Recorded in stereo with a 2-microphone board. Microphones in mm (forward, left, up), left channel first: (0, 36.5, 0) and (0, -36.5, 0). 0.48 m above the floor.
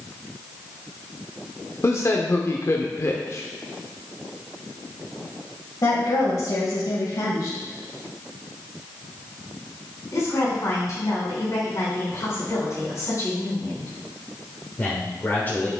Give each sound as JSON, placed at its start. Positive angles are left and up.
{"t": 1.8, "sound": "a man speaking", "side_deg": 40, "distance_m": 0.9}
{"t": 5.8, "sound": "a woman speaking", "side_deg": 65, "distance_m": 2.5}
{"t": 10.1, "sound": "a woman speaking", "side_deg": 45, "distance_m": 4.0}
{"t": 14.8, "sound": "a man speaking", "side_deg": 30, "distance_m": 1.3}